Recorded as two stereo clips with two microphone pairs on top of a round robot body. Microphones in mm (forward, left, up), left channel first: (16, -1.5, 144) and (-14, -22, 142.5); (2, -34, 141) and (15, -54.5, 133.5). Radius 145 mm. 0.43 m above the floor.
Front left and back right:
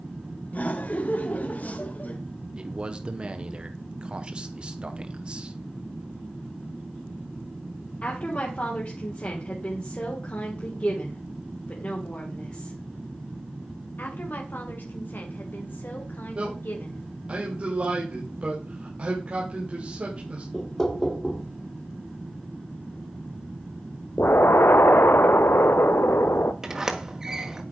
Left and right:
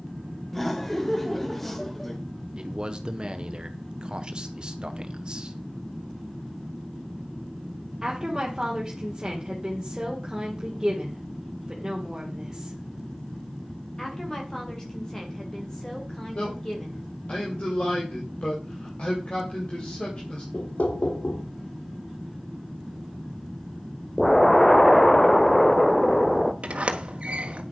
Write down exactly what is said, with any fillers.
It was the man-eater, consciously stalking us. After my father's consent had been so kindly given, but no more of this. After my father's consent had been so kindly no, given. I am delighted, but I've got into such a...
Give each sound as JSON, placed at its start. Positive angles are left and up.
{"t": 0.5, "sound": "laughter", "azimuth_deg": 25, "distance_m": 1.7}
{"t": 2.6, "sound": "a man speaking", "azimuth_deg": -85, "distance_m": 1.4}
{"t": 8.0, "sound": "a woman speaking", "azimuth_deg": 0, "distance_m": 2.5}
{"t": 14.0, "sound": "a woman speaking", "azimuth_deg": 50, "distance_m": 2.5}
{"t": 16.4, "sound": "a man speaking", "azimuth_deg": 165, "distance_m": 3.0}
{"t": 20.5, "sound": "knocking", "azimuth_deg": 110, "distance_m": 1.5}
{"t": 24.2, "sound": "an explosion", "azimuth_deg": 45, "distance_m": 0.7}
{"t": 26.6, "sound": "a sliding door", "azimuth_deg": -70, "distance_m": 1.7}